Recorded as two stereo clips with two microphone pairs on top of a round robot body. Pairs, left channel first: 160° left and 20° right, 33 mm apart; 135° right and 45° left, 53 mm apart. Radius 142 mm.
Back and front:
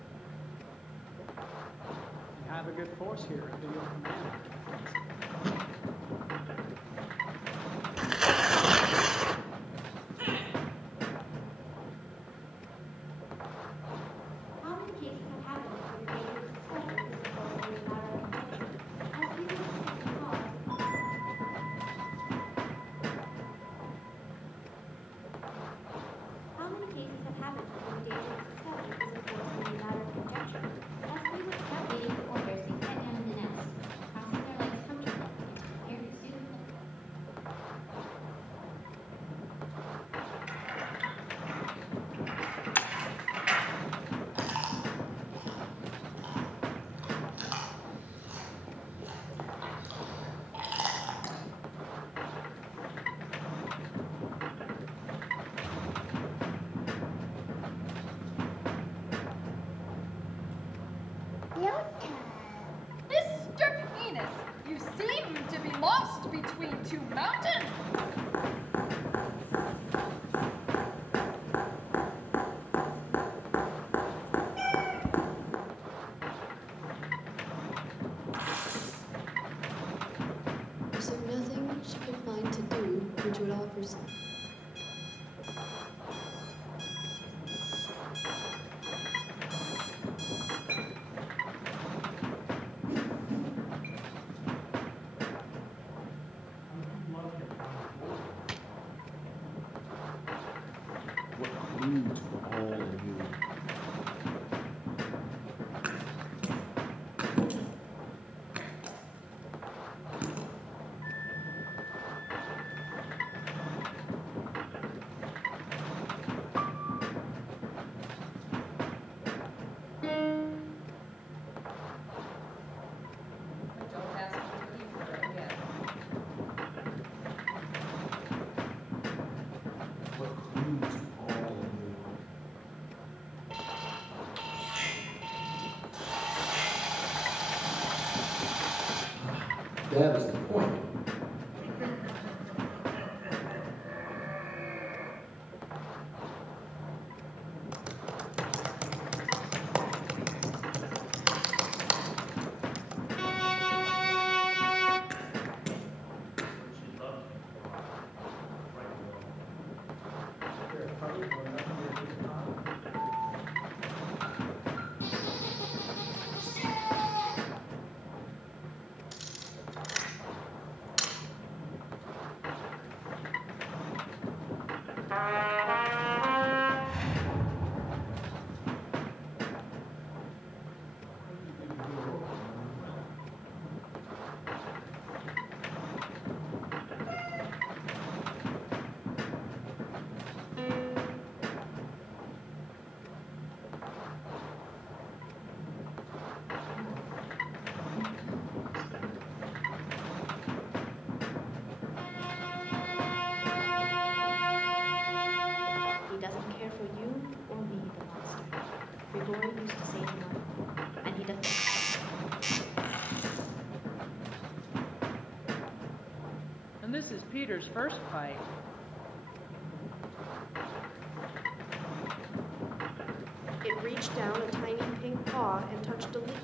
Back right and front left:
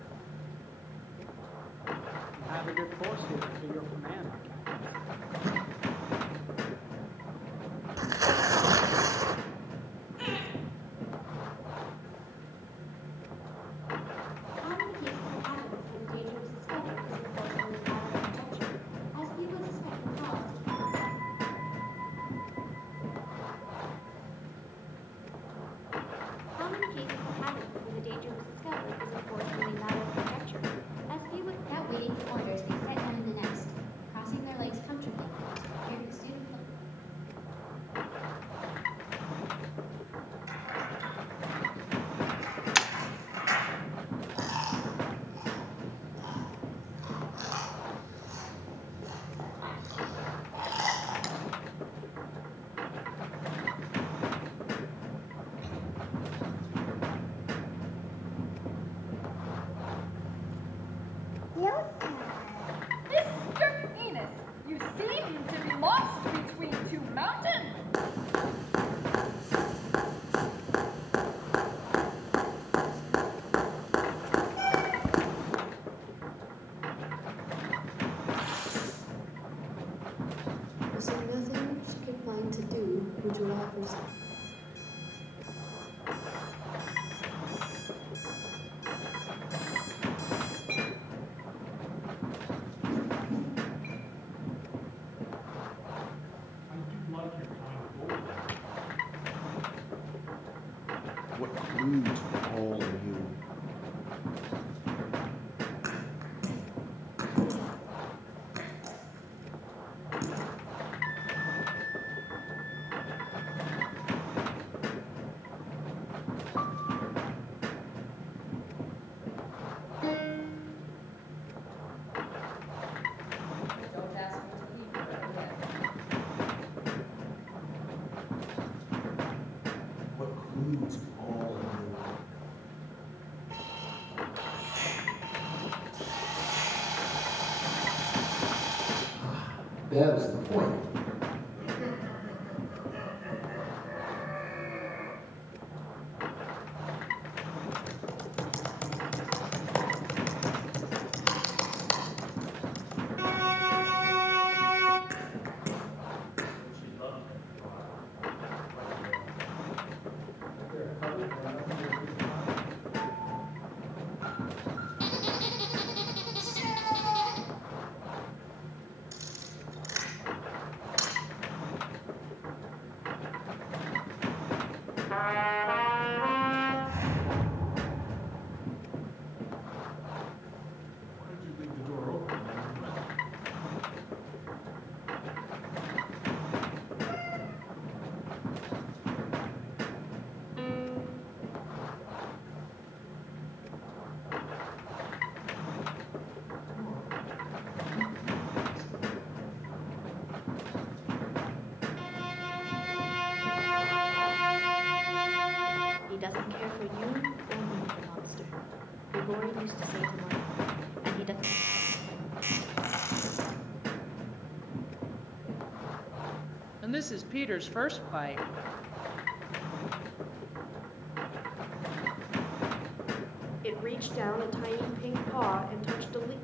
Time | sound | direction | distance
2.4 | a man speaking | 95° left | 1.7 m
5.3 | a thud | 70° left | 1.8 m
8.0 | tearing paper | 50° left | 0.7 m
10.2 | laughter | 35° right | 4.5 m
14.6 | a woman speaking | 135° right | 4.5 m
20.7 | a bell | 10° left | 8.5 m
26.6 | a woman speaking | 170° left | 2 m
31.6 | a woman speaking | 155° right | 3.5 m
35.6 | snoring | 150° left | 6.5 m
40.5 | keys jangling | 30° left | 6.5 m
42.8 | breaking glass | 135° left | 1.0 m
44.4 | chewing | 15° left | 4 m
51.2 | tapping | 135° left | 5 m
55.6 | a microwave | straight ahead | 7.5 m
61.5 | a child speaking | 125° right | 0.7 m
63.1 | a shout | 30° left | 1.1 m
67.9 | dripping | 140° left | 1.3 m
74.6 | a cat meowing | 105° right | 5.5 m
78.3 | a dropped coin | 25° right | 8.5 m
80.9 | a woman speaking | 65° left | 2 m
84.1 | an alarm clock | 105° right | 4 m
90.7 | a clink | 15° right | 7.5 m
92.9 | a whoosh | 15° right | 5.5 m
96.7 | a man speaking | 125° left | 3.5 m
98.5 | a drawer | 80° right | 0.7 m
101.4 | a man speaking | 175° right | 1.0 m
105.8 | a thud | 25° left | 2.5 m
111.0 | a flute | 175° left | 2.5 m
116.6 | a piano | 80° right | 0.8 m
120.0 | a piano | 140° right | 3 m
123.8 | a woman speaking | 120° right | 3.5 m
130.2 | a man speaking | 125° right | 4 m
133.5 | an alarm | 35° left | 4.5 m
135.9 | sawing | 45° left | 5.5 m
139.2 | a man speaking | 20° right | 9.5 m
141.6 | laughter | 30° right | 8.5 m
147.7 | typing on a keyboard | 65° right | 1.7 m
153.2 | a violin | 85° left | 0.8 m
155.1 | a thud | 80° left | 3 m
156.6 | a man speaking | 125° right | 5 m
160.6 | a man speaking | 100° right | 2.5 m
162.9 | an alarm | 10° left | 6 m
165.0 | a squeak | 160° left | 2.5 m
166.4 | a shout | 145° right | 6.5 m
169.1 | a camera shutter | 65° left | 4 m
175.1 | a trumpet | 55° right | 3 m
176.8 | a whoosh | 80° left | 2.5 m
181.2 | a man speaking | 145° left | 4 m
187.1 | a cat meowing | 25° right | 9 m
190.6 | a piano | 30° right | 1.2 m
196.8 | a man speaking | 120° right | 5 m
202.0 | a violin | 125° left | 1.1 m
206.1 | a woman speaking | 105° left | 1.9 m
211.4 | a doorbell | 60° left | 1.5 m
212.8 | a dropped coin | 170° right | 1.5 m
216.8 | a woman speaking | 135° left | 1.0 m
223.6 | a woman speaking | 75° right | 1.7 m